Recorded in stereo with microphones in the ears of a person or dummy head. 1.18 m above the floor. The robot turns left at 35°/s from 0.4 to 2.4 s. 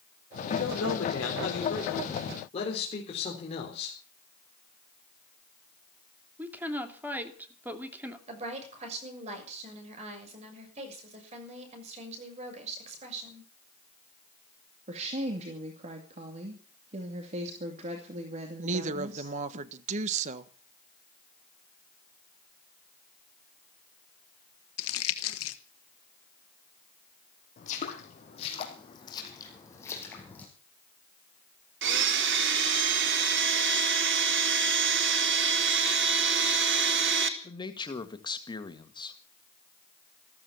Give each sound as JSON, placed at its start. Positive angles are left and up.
{"t": 0.5, "sound": "a man speaking", "azimuth_deg": 100, "distance_m": 4.0}
{"t": 6.4, "sound": "a woman speaking", "side_deg": -15, "distance_m": 2.5}
{"t": 8.3, "sound": "a woman speaking", "side_deg": -40, "distance_m": 6.5}
{"t": 14.9, "sound": "a woman speaking", "side_deg": -40, "distance_m": 2.5}
{"t": 18.6, "sound": "a woman speaking", "side_deg": -40, "distance_m": 1.3}
{"t": 24.8, "sound": "crumpling", "side_deg": 75, "distance_m": 1.5}
{"t": 27.6, "sound": "footsteps", "side_deg": 40, "distance_m": 4.0}
{"t": 31.8, "sound": "a blender", "side_deg": -50, "distance_m": 1.6}
{"t": 37.4, "sound": "a man speaking", "side_deg": 25, "distance_m": 1.5}